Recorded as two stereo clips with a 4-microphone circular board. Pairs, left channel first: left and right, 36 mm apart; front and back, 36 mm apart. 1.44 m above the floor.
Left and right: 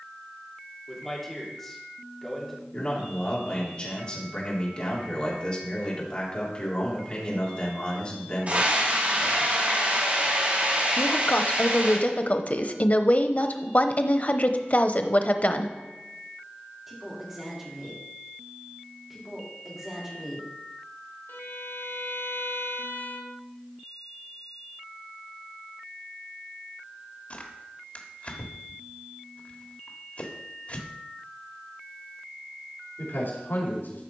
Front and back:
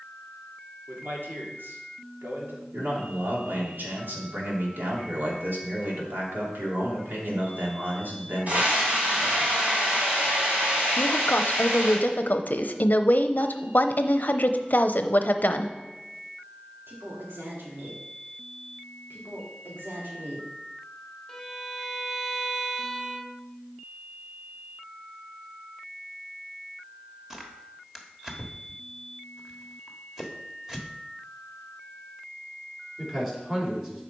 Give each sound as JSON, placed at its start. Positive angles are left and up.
{"t": 0.9, "sound": "a man speaking", "azimuth_deg": 175, "distance_m": 3.0}
{"t": 2.7, "sound": "a man speaking", "azimuth_deg": 155, "distance_m": 3.5}
{"t": 8.5, "sound": "a scream", "azimuth_deg": -135, "distance_m": 6.5}
{"t": 11.0, "sound": "a woman speaking", "azimuth_deg": 40, "distance_m": 0.8}
{"t": 16.9, "sound": "a woman speaking", "azimuth_deg": -170, "distance_m": 4.0}
{"t": 21.3, "sound": "a violin", "azimuth_deg": 90, "distance_m": 1.2}
{"t": 27.3, "sound": "tearing paper", "azimuth_deg": 105, "distance_m": 1.5}
{"t": 33.0, "sound": "a man speaking", "azimuth_deg": 110, "distance_m": 4.0}